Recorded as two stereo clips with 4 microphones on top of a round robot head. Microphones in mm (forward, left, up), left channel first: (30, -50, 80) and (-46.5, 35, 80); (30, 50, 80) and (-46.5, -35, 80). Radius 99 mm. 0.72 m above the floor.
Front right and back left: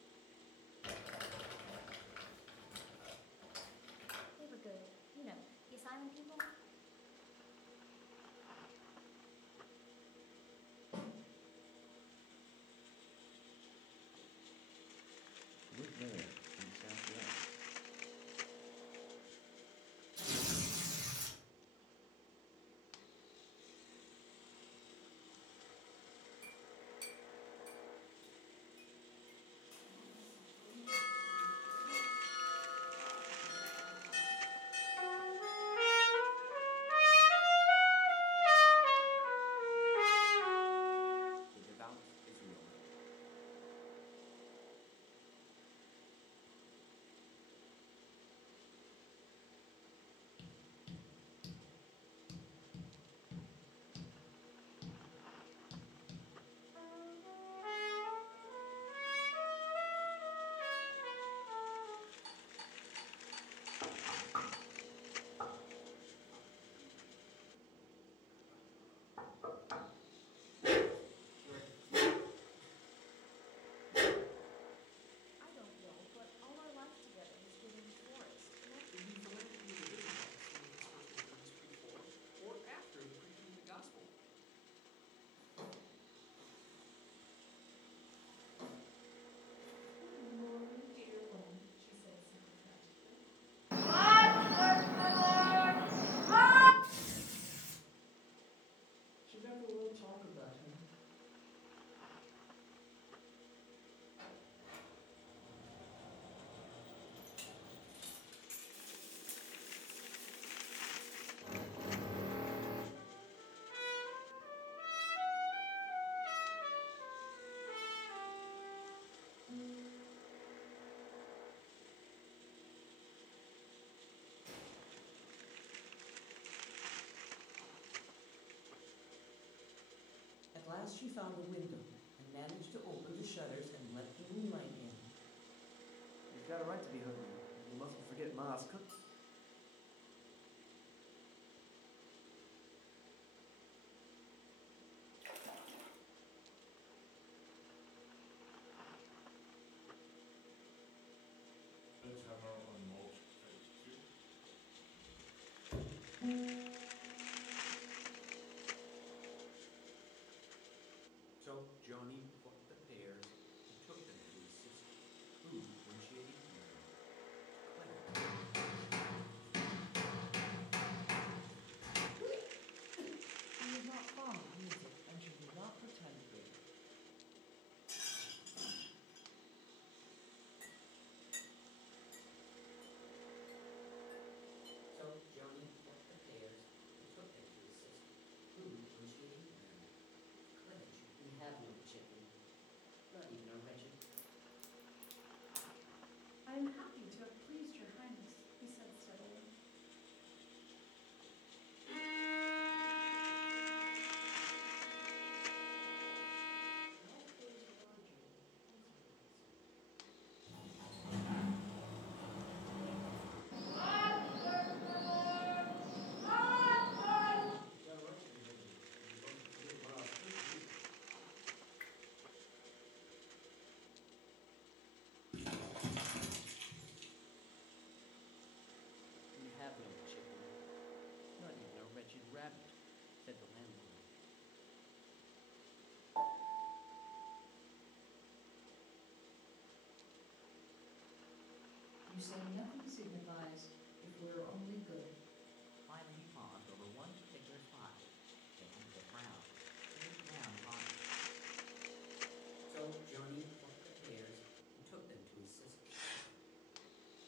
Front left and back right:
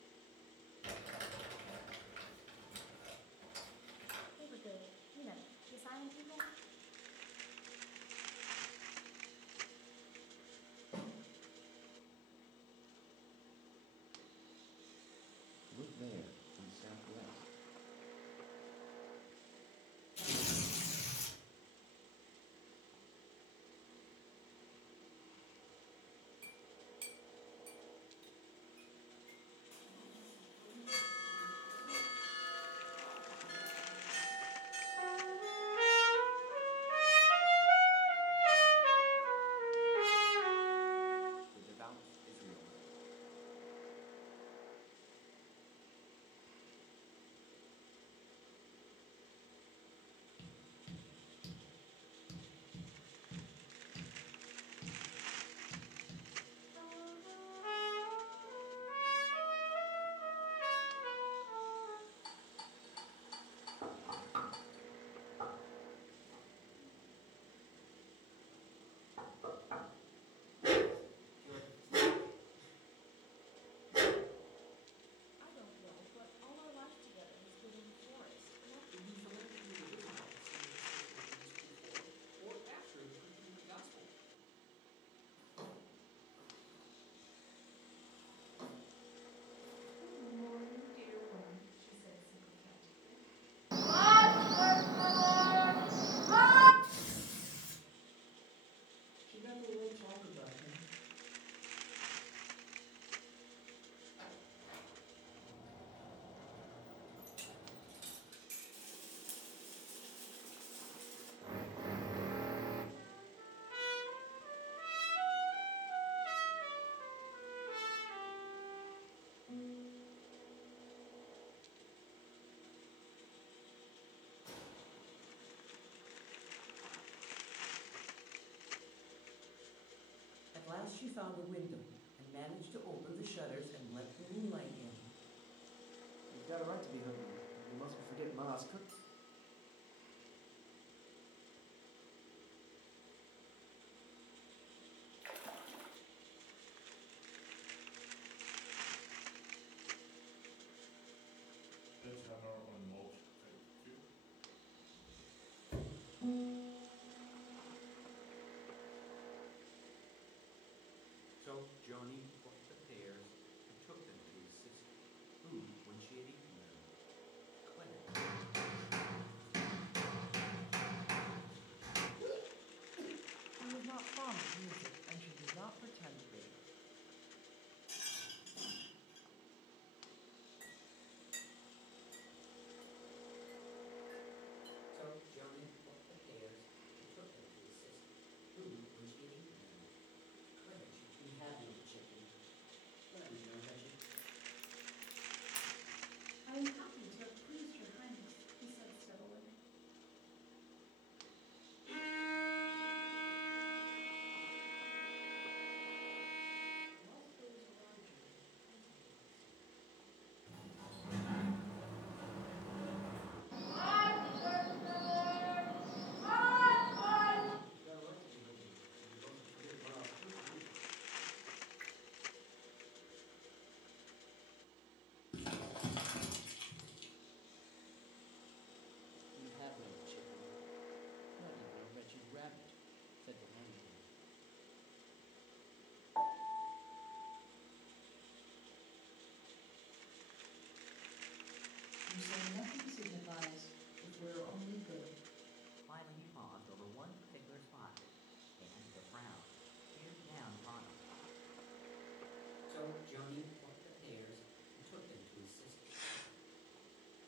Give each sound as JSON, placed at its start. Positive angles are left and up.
{"t": 0.8, "sound": "crumpling", "azimuth_deg": -150, "distance_m": 2.5}
{"t": 4.4, "sound": "a woman speaking", "azimuth_deg": 55, "distance_m": 0.8}
{"t": 6.4, "sound": "a whoosh", "azimuth_deg": -105, "distance_m": 0.5}
{"t": 10.9, "sound": "a snare drum", "azimuth_deg": 85, "distance_m": 2.0}
{"t": 15.7, "sound": "a man speaking", "azimuth_deg": -120, "distance_m": 0.5}
{"t": 20.2, "sound": "tearing paper", "azimuth_deg": 75, "distance_m": 0.9}
{"t": 26.4, "sound": "a clink", "azimuth_deg": -175, "distance_m": 1.3}
{"t": 29.7, "sound": "a chime", "azimuth_deg": 5, "distance_m": 1.3}
{"t": 35.0, "sound": "a trumpet", "azimuth_deg": -140, "distance_m": 2.0}
{"t": 41.5, "sound": "a man speaking", "azimuth_deg": -90, "distance_m": 0.6}
{"t": 50.4, "sound": "tapping", "azimuth_deg": -15, "distance_m": 1.1}
{"t": 56.8, "sound": "a trumpet", "azimuth_deg": 55, "distance_m": 1.8}
{"t": 62.1, "sound": "a rattle", "azimuth_deg": 100, "distance_m": 0.5}
{"t": 63.8, "sound": "knocking", "azimuth_deg": -160, "distance_m": 1.3}
{"t": 70.6, "sound": "a dog barking", "azimuth_deg": 175, "distance_m": 2.5}
{"t": 75.4, "sound": "a woman speaking", "azimuth_deg": 15, "distance_m": 0.8}
{"t": 78.9, "sound": "a man speaking", "azimuth_deg": -130, "distance_m": 1.1}
{"t": 85.4, "sound": "a drawer", "azimuth_deg": 175, "distance_m": 1.3}
{"t": 90.0, "sound": "a woman speaking", "azimuth_deg": 150, "distance_m": 1.3}
{"t": 93.7, "sound": "a shout", "azimuth_deg": -165, "distance_m": 0.5}
{"t": 96.8, "sound": "tearing paper", "azimuth_deg": 100, "distance_m": 1.7}
{"t": 99.3, "sound": "a woman speaking", "azimuth_deg": -125, "distance_m": 1.1}
{"t": 104.2, "sound": "a sliding door", "azimuth_deg": 95, "distance_m": 1.9}
{"t": 107.3, "sound": "a dropped coin", "azimuth_deg": -145, "distance_m": 2.5}
{"t": 108.7, "sound": "frying", "azimuth_deg": 160, "distance_m": 1.5}
{"t": 111.4, "sound": "a drill", "azimuth_deg": 180, "distance_m": 0.7}
{"t": 113.0, "sound": "a trumpet", "azimuth_deg": -175, "distance_m": 1.6}
{"t": 119.5, "sound": "a guitar", "azimuth_deg": 95, "distance_m": 0.8}
{"t": 124.5, "sound": "a gunshot", "azimuth_deg": 105, "distance_m": 0.6}
{"t": 130.5, "sound": "a woman speaking", "azimuth_deg": -75, "distance_m": 1.2}
{"t": 136.3, "sound": "a man speaking", "azimuth_deg": -160, "distance_m": 0.8}
{"t": 138.9, "sound": "a bell", "azimuth_deg": -150, "distance_m": 2.5}
{"t": 145.2, "sound": "a splash", "azimuth_deg": 150, "distance_m": 0.6}
{"t": 152.0, "sound": "hammering", "azimuth_deg": 35, "distance_m": 1.6}
{"t": 156.2, "sound": "a guitar", "azimuth_deg": 5, "distance_m": 2.0}
{"t": 161.4, "sound": "a man speaking", "azimuth_deg": 100, "distance_m": 1.0}
{"t": 168.1, "sound": "hammering", "azimuth_deg": -90, "distance_m": 0.8}
{"t": 172.2, "sound": "a shout", "azimuth_deg": -140, "distance_m": 2.5}
{"t": 173.6, "sound": "a woman speaking", "azimuth_deg": 125, "distance_m": 0.6}
{"t": 177.9, "sound": "a rattle", "azimuth_deg": 20, "distance_m": 1.2}
{"t": 180.6, "sound": "a clink", "azimuth_deg": 180, "distance_m": 2.0}
{"t": 184.9, "sound": "a man speaking", "azimuth_deg": 85, "distance_m": 2.0}
{"t": 191.2, "sound": "a woman speaking", "azimuth_deg": 35, "distance_m": 1.6}
{"t": 194.0, "sound": "a crack", "azimuth_deg": 105, "distance_m": 0.6}
{"t": 196.5, "sound": "a woman speaking", "azimuth_deg": -140, "distance_m": 2.0}
{"t": 201.9, "sound": "a violin", "azimuth_deg": 10, "distance_m": 0.9}
{"t": 207.0, "sound": "a woman speaking", "azimuth_deg": 170, "distance_m": 2.5}
{"t": 210.5, "sound": "a sliding door", "azimuth_deg": 160, "distance_m": 1.6}
{"t": 213.5, "sound": "a shout", "azimuth_deg": 135, "distance_m": 1.4}
{"t": 217.7, "sound": "a man speaking", "azimuth_deg": 175, "distance_m": 2.5}
{"t": 221.8, "sound": "a whoosh", "azimuth_deg": -35, "distance_m": 0.6}
{"t": 225.3, "sound": "crumpling", "azimuth_deg": 95, "distance_m": 0.7}
{"t": 229.4, "sound": "a woman speaking", "azimuth_deg": -125, "distance_m": 0.5}
{"t": 236.2, "sound": "a piano", "azimuth_deg": 120, "distance_m": 0.9}
{"t": 242.1, "sound": "a woman speaking", "azimuth_deg": 130, "distance_m": 1.7}
{"t": 245.9, "sound": "a man speaking", "azimuth_deg": 85, "distance_m": 0.7}
{"t": 252.7, "sound": "a man speaking", "azimuth_deg": 20, "distance_m": 1.3}
{"t": 255.8, "sound": "tearing paper", "azimuth_deg": 40, "distance_m": 0.9}